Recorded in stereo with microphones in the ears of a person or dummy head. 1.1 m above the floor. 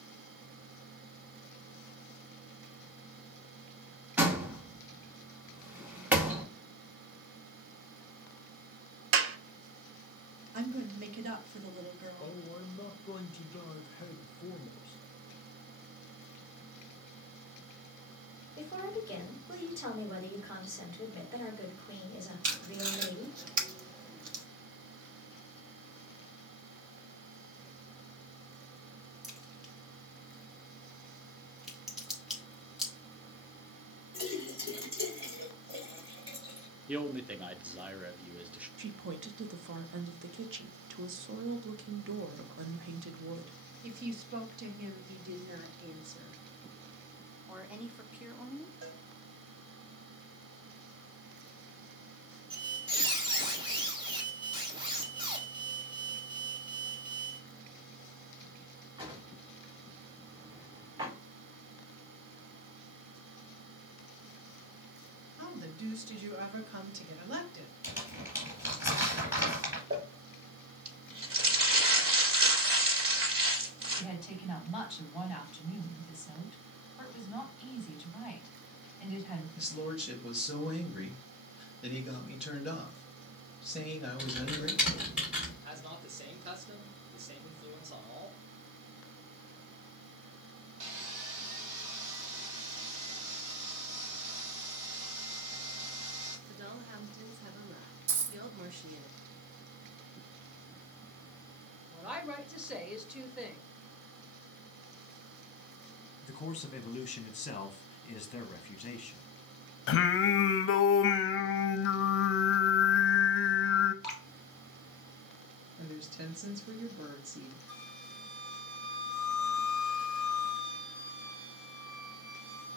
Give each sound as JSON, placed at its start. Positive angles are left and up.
{"t": 4.2, "sound": "a door slam", "side_deg": -5, "distance_m": 0.9}
{"t": 9.1, "sound": "a clap", "side_deg": -60, "distance_m": 0.5}
{"t": 10.5, "sound": "a woman speaking", "side_deg": -50, "distance_m": 1.2}
{"t": 12.2, "sound": "a man speaking", "side_deg": 30, "distance_m": 0.8}
{"t": 18.6, "sound": "a woman speaking", "side_deg": -10, "distance_m": 2.5}
{"t": 22.4, "sound": "tape being pulled", "side_deg": -55, "distance_m": 1.2}
{"t": 29.2, "sound": "a crack", "side_deg": -10, "distance_m": 1.8}
{"t": 34.1, "sound": "a splash", "side_deg": -25, "distance_m": 1.8}
{"t": 36.9, "sound": "a man speaking", "side_deg": -15, "distance_m": 0.5}
{"t": 38.8, "sound": "a woman speaking", "side_deg": -55, "distance_m": 0.7}
{"t": 43.8, "sound": "a woman speaking", "side_deg": -65, "distance_m": 1.2}
{"t": 47.5, "sound": "a woman speaking", "side_deg": 0, "distance_m": 0.6}
{"t": 48.8, "sound": "a cowbell", "side_deg": -40, "distance_m": 1.4}
{"t": 52.5, "sound": "a squeak", "side_deg": -35, "distance_m": 1.8}
{"t": 59.0, "sound": "a drawer", "side_deg": -15, "distance_m": 1.7}
{"t": 65.4, "sound": "a woman speaking", "side_deg": -60, "distance_m": 1.3}
{"t": 67.8, "sound": "crumpling", "side_deg": -10, "distance_m": 3.0}
{"t": 69.9, "sound": "crumpling", "side_deg": -40, "distance_m": 2.0}
{"t": 74.0, "sound": "a woman speaking", "side_deg": 5, "distance_m": 2.5}
{"t": 79.6, "sound": "a man speaking", "side_deg": -10, "distance_m": 1.4}
{"t": 84.2, "sound": "typing on a keyboard", "side_deg": 0, "distance_m": 2.5}
{"t": 85.6, "sound": "a man speaking", "side_deg": -35, "distance_m": 1.1}
{"t": 90.8, "sound": "sawing", "side_deg": -45, "distance_m": 1.1}
{"t": 96.5, "sound": "a woman speaking", "side_deg": -40, "distance_m": 0.7}
{"t": 98.1, "sound": "a dropped coin", "side_deg": -50, "distance_m": 0.9}
{"t": 101.9, "sound": "a woman speaking", "side_deg": -10, "distance_m": 1.1}
{"t": 106.2, "sound": "a man speaking", "side_deg": 45, "distance_m": 0.8}
{"t": 109.9, "sound": "singing", "side_deg": 70, "distance_m": 0.5}
{"t": 114.0, "sound": "dripping", "side_deg": -5, "distance_m": 2.0}
{"t": 115.8, "sound": "a woman speaking", "side_deg": -70, "distance_m": 1.1}
{"t": 117.7, "sound": "a flute", "side_deg": -75, "distance_m": 1.2}